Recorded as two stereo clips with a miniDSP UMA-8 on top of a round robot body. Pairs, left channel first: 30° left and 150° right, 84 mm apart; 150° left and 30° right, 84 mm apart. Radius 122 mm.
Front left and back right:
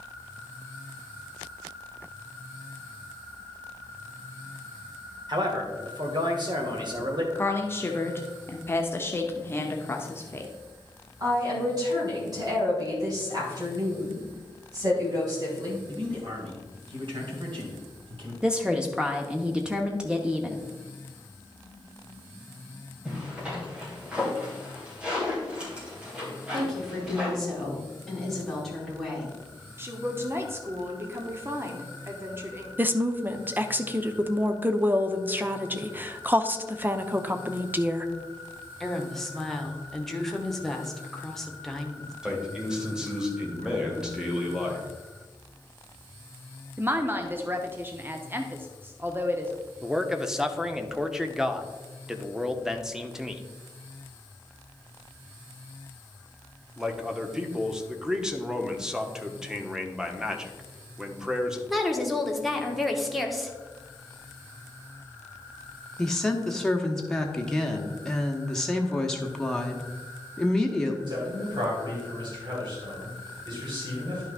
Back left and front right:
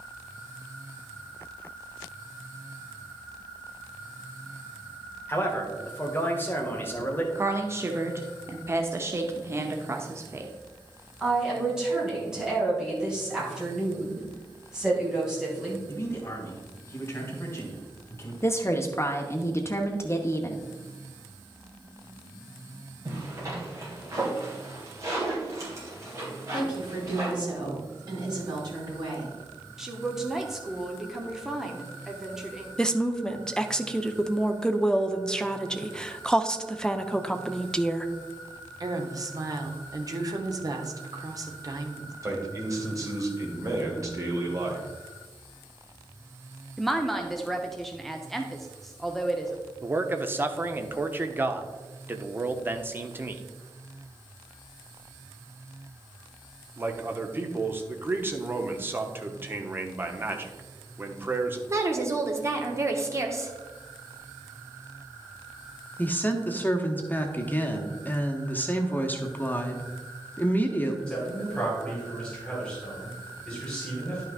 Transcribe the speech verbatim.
However, the foregoing ceremonies are religious. Carling shivered and passed a shaking hand across his face. I am returning to Araby this afternoon, said Udo stiffly. Leaving the army, he returned to Virginia. This hurt his pride, and he determined to get even. Thank you for doing so, and Isabel turned away. She will go to night school and become refined, I ventured in. This movement, executed with more goodwill than strategy, cost the Fanico Company dear. Aramis smiled and drew from his vest a cross of diamonds. Like instances in man's daily life. To my mind, this repetition adds emphasis, although it is the work of a suffering and tortured God, did the world then seem to me. Like other peoples, the Greeks and Romans sought to obtain rain by magic, when prayers... Matters as old as that are very scarce. He sent the servants back again, and the same voice replied, immediately. Accepting the property for Mister Heatherstone is receiving a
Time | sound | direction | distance
5.3 | a man speaking | 150° right | 2 m
7.3 | a woman speaking | 5° right | 1.0 m
11.2 | a woman speaking | 110° right | 4 m
15.9 | a man speaking | 155° right | 3 m
18.4 | a woman speaking | 135° left | 0.9 m
23.1 | a zipper | 75° right | 3.5 m
26.5 | a woman speaking | 60° right | 4.5 m
29.8 | a woman speaking | 110° right | 1.2 m
32.8 | a woman speaking | 145° right | 0.8 m
38.8 | a woman speaking | 55° right | 1.3 m
42.2 | a man speaking | 70° right | 2 m
46.8 | a woman speaking | 125° right | 0.9 m
49.8 | a man speaking | 70° right | 0.9 m
56.8 | a man speaking | 75° right | 1.1 m
61.7 | a woman speaking | 60° right | 1.5 m
66.0 | a woman speaking | 105° left | 1.1 m
71.1 | a man speaking | 130° right | 3.5 m